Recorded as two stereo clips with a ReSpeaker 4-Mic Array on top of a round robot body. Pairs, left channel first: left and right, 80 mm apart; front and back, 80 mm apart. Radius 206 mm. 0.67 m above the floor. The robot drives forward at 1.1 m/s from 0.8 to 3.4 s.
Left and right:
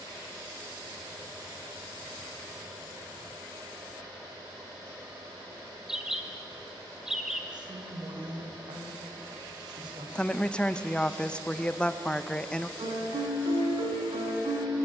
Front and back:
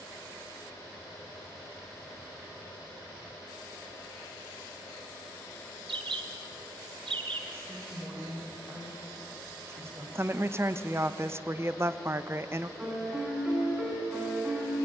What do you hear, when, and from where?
5.9 s a bird: 175° right, 1.8 m
7.5 s a woman speaking: 120° right, 3.5 m
10.2 s a woman speaking: 160° left, 1.2 m
12.8 s a piano: 105° right, 5 m